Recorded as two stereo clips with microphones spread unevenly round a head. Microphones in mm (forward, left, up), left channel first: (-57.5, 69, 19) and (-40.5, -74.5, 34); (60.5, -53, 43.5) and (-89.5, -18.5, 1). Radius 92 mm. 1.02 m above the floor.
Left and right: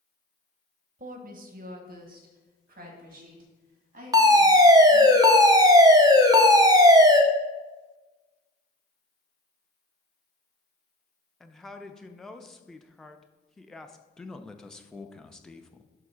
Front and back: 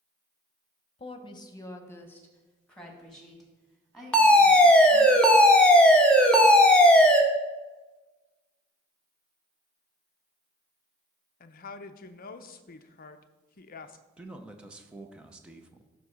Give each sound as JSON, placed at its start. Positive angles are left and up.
{"t": 1.0, "sound": "a woman speaking", "azimuth_deg": -70, "distance_m": 1.0}
{"t": 4.1, "sound": "a fire alarm", "azimuth_deg": -120, "distance_m": 1.2}
{"t": 11.4, "sound": "a woman speaking", "azimuth_deg": 15, "distance_m": 0.6}
{"t": 14.2, "sound": "a man speaking", "azimuth_deg": 160, "distance_m": 0.7}